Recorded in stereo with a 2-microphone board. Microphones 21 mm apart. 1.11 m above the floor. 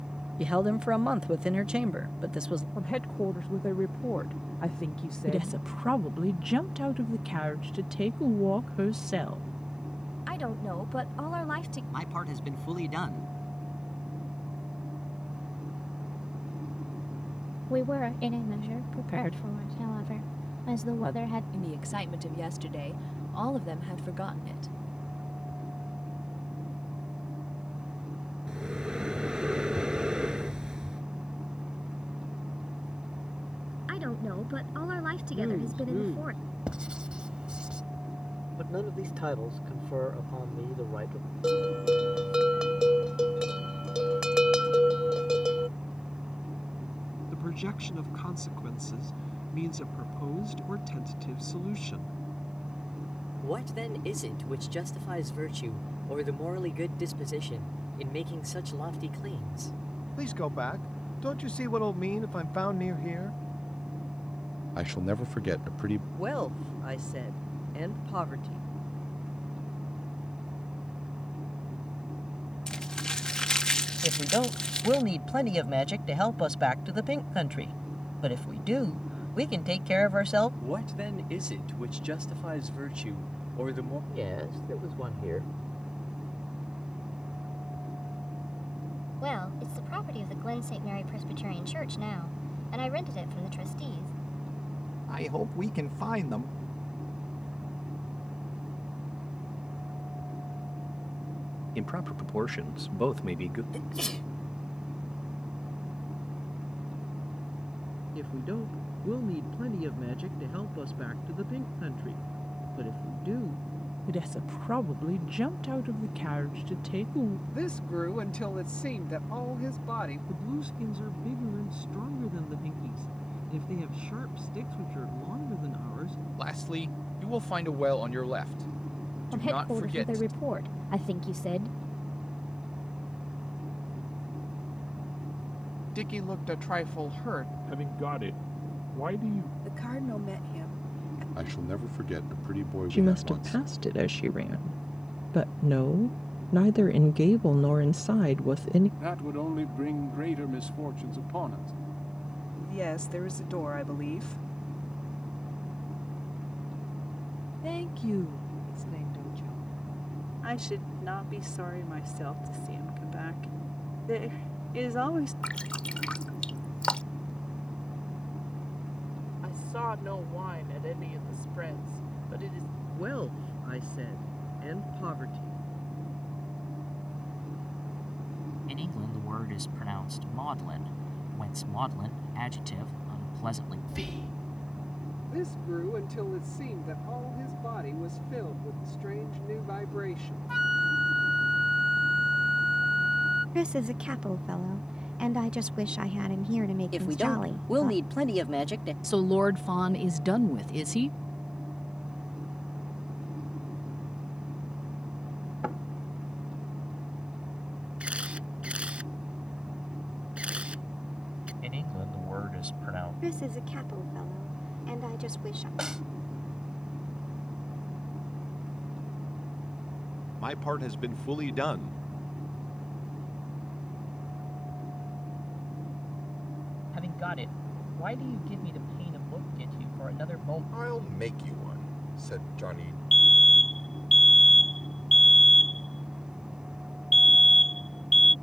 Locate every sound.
0.4 s a man speaking: 50° right (ahead or behind)
2.8 s a woman speaking: 50° left (ahead or behind)
5.3 s a woman speaking: 25° right (ahead or behind)
10.3 s a woman speaking: 35° left (ahead or behind)
11.9 s a man speaking: 20° left (ahead or behind)
17.7 s a woman speaking: 40° left (ahead or behind)
21.5 s a woman speaking: 10° left (ahead or behind)
28.5 s breathing: 40° right (ahead or behind)
33.9 s a woman speaking: 60° right (ahead or behind)
35.3 s a woman speaking: 75° right (ahead or behind)
36.7 s writing: 55° right (ahead or behind)
38.6 s a man speaking: 70° right (ahead or behind)
41.4 s a bell: 40° right (ahead or behind)
47.3 s a man speaking: 25° left (ahead or behind)
53.4 s a man speaking: centre (ahead or behind)
60.2 s a man speaking: 65° left (ahead or behind)
64.8 s a man speaking: 20° right (ahead or behind)
66.1 s a woman speaking: 45° right (ahead or behind)
72.7 s crumpling: 40° left (ahead or behind)
74.0 s a woman speaking: 35° right (ahead or behind)
80.6 s a man speaking: 60° right (ahead or behind)
84.1 s a man speaking: 30° right (ahead or behind)
89.2 s a woman speaking: 35° left (ahead or behind)
95.1 s a man speaking: centre (ahead or behind)
101.8 s a man speaking: 10° right (ahead or behind)
103.7 s a sneeze: 25° left (ahead or behind)
108.2 s a woman speaking: 70° right (ahead or behind)
114.1 s a woman speaking: 30° right (ahead or behind)
117.5 s a woman speaking: 65° left (ahead or behind)
120.3 s a woman speaking: 65° right (ahead or behind)
126.4 s a man speaking: 20° left (ahead or behind)
129.3 s a woman speaking: 35° left (ahead or behind)
135.9 s a woman speaking: 75° left (ahead or behind)
137.7 s a man speaking: 35° right (ahead or behind)
139.7 s a woman speaking: 45° left (ahead or behind)
141.3 s a man speaking: 5° right (ahead or behind)
142.9 s a woman speaking: 15° right (ahead or behind)
149.0 s a man speaking: 75° right (ahead or behind)
152.6 s a woman speaking: 55° left (ahead or behind)
157.6 s a woman speaking: 45° left (ahead or behind)
160.4 s a woman speaking: 40° right (ahead or behind)
165.4 s dripping: 65° left (ahead or behind)
169.4 s a woman speaking: 80° right
172.9 s a woman speaking: 80° right
178.7 s a man speaking: 15° left (ahead or behind)
183.9 s whispering: 20° right (ahead or behind)
185.2 s a woman speaking: 30° left (ahead or behind)
190.5 s a flute: 15° right (ahead or behind)
193.6 s a woman speaking: 60° right (ahead or behind)
196.9 s a woman speaking: 5° left (ahead or behind)
199.0 s a woman speaking: 20° right (ahead or behind)
205.6 s knocking: 75° right (ahead or behind)
208.0 s a camera shutter: 90° right
211.6 s a man speaking: 85° right
213.2 s a woman speaking: 60° right (ahead or behind)
215.8 s a snare drum: 35° right (ahead or behind)
220.4 s a man speaking: 40° left (ahead or behind)
226.9 s a man speaking: 45° left (ahead or behind)
230.7 s a man speaking: 25° left (ahead or behind)
233.1 s a fire alarm: 15° left (ahead or behind)